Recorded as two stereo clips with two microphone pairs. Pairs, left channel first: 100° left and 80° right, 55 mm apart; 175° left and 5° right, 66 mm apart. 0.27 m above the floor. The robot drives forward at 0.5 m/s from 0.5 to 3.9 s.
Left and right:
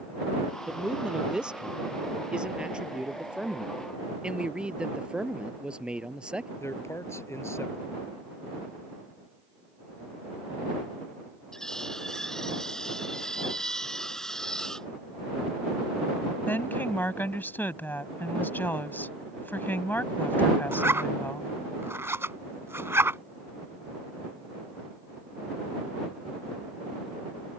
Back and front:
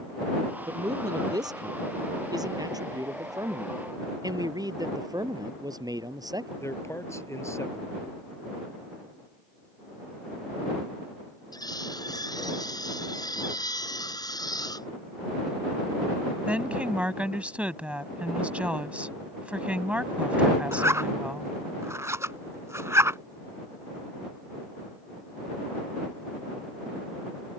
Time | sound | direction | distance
0.7 | a man speaking | 5° right | ?
6.6 | a man speaking | 135° left | ?
11.5 | cutlery clinking | straight behind | ?
16.5 | a woman speaking | 60° left | ?
20.7 | a zipper | 45° right | ?